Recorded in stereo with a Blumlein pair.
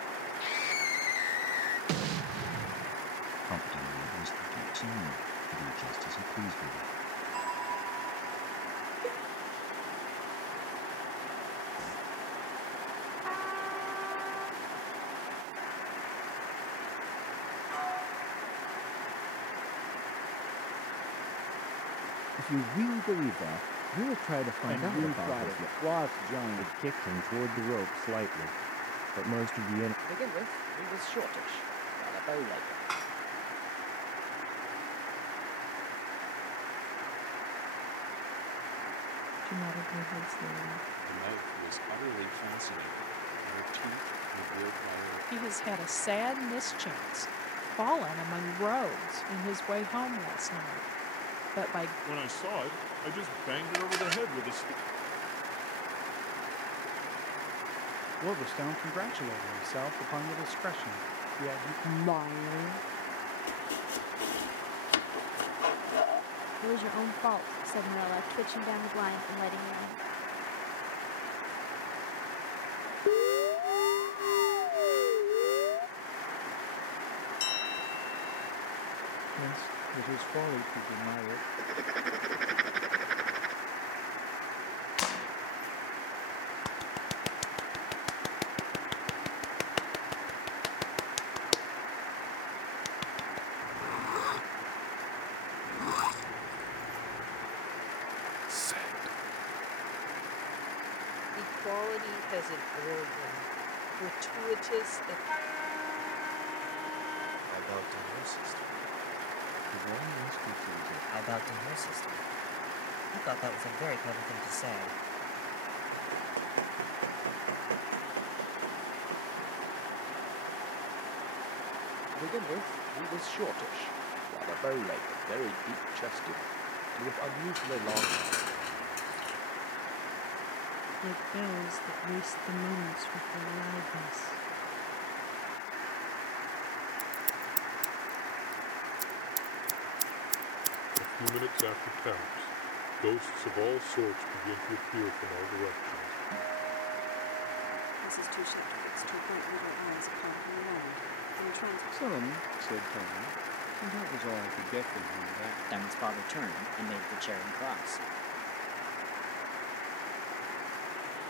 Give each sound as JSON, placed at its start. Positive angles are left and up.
{"t": 0.4, "sound": "a scream", "azimuth_deg": 55}
{"t": 1.9, "sound": "an explosion", "azimuth_deg": -40}
{"t": 3.4, "sound": "a man speaking", "azimuth_deg": 25}
{"t": 7.3, "sound": "a bell", "azimuth_deg": -30}
{"t": 9.0, "sound": "a cowbell", "azimuth_deg": -25}
{"t": 11.8, "sound": "crumpling", "azimuth_deg": 15}
{"t": 13.2, "sound": "a trumpet", "azimuth_deg": -5}
{"t": 17.7, "sound": "a piano", "azimuth_deg": -5}
{"t": 22.4, "sound": "a man speaking", "azimuth_deg": 5}
{"t": 24.7, "sound": "a man speaking", "azimuth_deg": 0}
{"t": 26.6, "sound": "a man speaking", "azimuth_deg": -20}
{"t": 30.0, "sound": "a man speaking", "azimuth_deg": -40}
{"t": 32.9, "sound": "dishes clattering", "azimuth_deg": -10}
{"t": 39.5, "sound": "a woman speaking", "azimuth_deg": -5}
{"t": 41.0, "sound": "a man speaking", "azimuth_deg": -60}
{"t": 45.3, "sound": "a woman speaking", "azimuth_deg": 5}
{"t": 52.1, "sound": "a man speaking", "azimuth_deg": 15}
{"t": 53.7, "sound": "a camera shutter", "azimuth_deg": -15}
{"t": 58.2, "sound": "a man speaking", "azimuth_deg": -5}
{"t": 61.8, "sound": "a woman speaking", "azimuth_deg": 50}
{"t": 63.5, "sound": "chopping", "azimuth_deg": 65}
{"t": 66.6, "sound": "a woman speaking", "azimuth_deg": 60}
{"t": 73.1, "sound": "an alarm", "azimuth_deg": 60}
{"t": 77.4, "sound": "a bell", "azimuth_deg": 55}
{"t": 79.4, "sound": "a man speaking", "azimuth_deg": 60}
{"t": 81.6, "sound": "writing", "azimuth_deg": -25}
{"t": 85.0, "sound": "a clap", "azimuth_deg": 30}
{"t": 86.7, "sound": "a clap", "azimuth_deg": 20}
{"t": 93.6, "sound": "a zipper", "azimuth_deg": 45}
{"t": 98.5, "sound": "whispering", "azimuth_deg": -15}
{"t": 101.4, "sound": "a woman speaking", "azimuth_deg": 25}
{"t": 105.3, "sound": "a flute", "azimuth_deg": 10}
{"t": 107.5, "sound": "a man speaking", "azimuth_deg": -50}
{"t": 109.7, "sound": "a man speaking", "azimuth_deg": -55}
{"t": 111.1, "sound": "a man speaking", "azimuth_deg": 35}
{"t": 115.9, "sound": "running footsteps", "azimuth_deg": -70}
{"t": 122.2, "sound": "a man speaking", "azimuth_deg": -15}
{"t": 127.5, "sound": "cutlery clinking", "azimuth_deg": 45}
{"t": 131.0, "sound": "a woman speaking", "azimuth_deg": 35}
{"t": 137.0, "sound": "scissors", "azimuth_deg": -25}
{"t": 141.0, "sound": "a man speaking", "azimuth_deg": 45}
{"t": 146.3, "sound": "a guitar", "azimuth_deg": -50}
{"t": 148.0, "sound": "a woman speaking", "azimuth_deg": 70}
{"t": 151.9, "sound": "a man speaking", "azimuth_deg": 30}
{"t": 155.7, "sound": "a man speaking", "azimuth_deg": 10}